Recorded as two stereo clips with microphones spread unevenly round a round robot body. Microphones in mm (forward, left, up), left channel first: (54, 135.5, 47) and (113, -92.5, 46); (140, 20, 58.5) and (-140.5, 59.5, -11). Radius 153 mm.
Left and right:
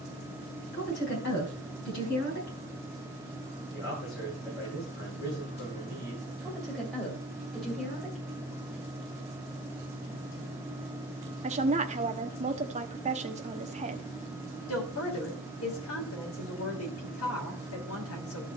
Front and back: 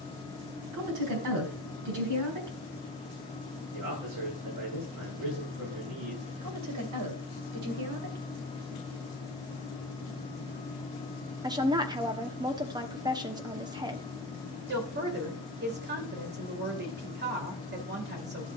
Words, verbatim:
Paula took an oath. Did you hear of it? The officer had by this time risen from her knees. Paula took an oath. Did you hear of it? I shall not, however, multiply professions on this head. Still further, his confidence in the worthy Picard, at one time so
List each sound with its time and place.
0.7 s a woman speaking: 155° left, 4 m
3.7 s a man speaking: 160° left, 7.5 m
6.4 s a woman speaking: 165° right, 2.5 m
11.4 s a woman speaking: 130° right, 0.9 m
14.7 s a woman speaking: 130° left, 3 m